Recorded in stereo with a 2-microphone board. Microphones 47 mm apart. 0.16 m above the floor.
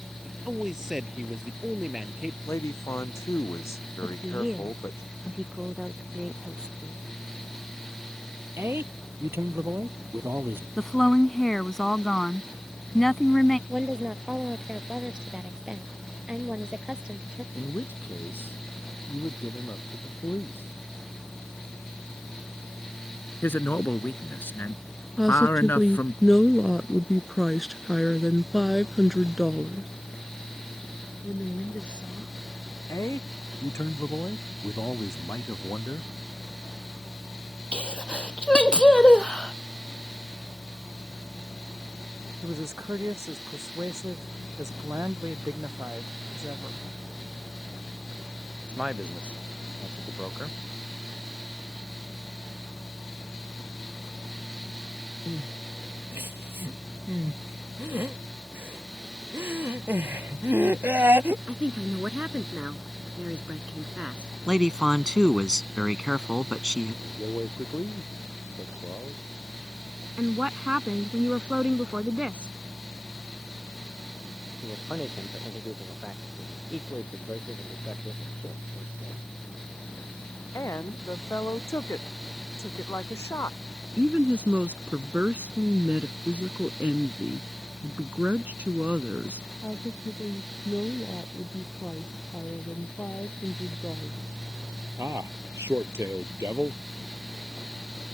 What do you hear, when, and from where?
0.2 s a man speaking: 10° right (ahead or behind)
2.5 s a man speaking: 85° left
4.0 s a woman speaking: 15° right (ahead or behind)
8.6 s a man speaking: 55° right (ahead or behind)
10.8 s a woman speaking: 10° left (ahead or behind)
13.7 s a woman speaking: 20° right (ahead or behind)
17.5 s a man speaking: 50° left (ahead or behind)
23.4 s a man speaking: 45° left (ahead or behind)
25.2 s a woman speaking: centre (ahead or behind)
31.2 s a woman speaking: 20° left (ahead or behind)
32.9 s a man speaking: 80° left
37.7 s a sneeze: 20° left (ahead or behind)
42.4 s a woman speaking: 80° right
48.6 s a man speaking: 25° right (ahead or behind)
55.3 s crying: 50° right (ahead or behind)
61.5 s a woman speaking: 35° right (ahead or behind)
64.5 s a man speaking: 15° right (ahead or behind)
67.0 s a man speaking: 75° left (ahead or behind)
70.2 s a woman speaking: 25° right (ahead or behind)
74.6 s a man speaking: 30° left (ahead or behind)
80.5 s a woman speaking: 75° left (ahead or behind)
84.0 s a woman speaking: 40° right (ahead or behind)
89.6 s a woman speaking: 40° left (ahead or behind)
95.0 s a man speaking: 65° right (ahead or behind)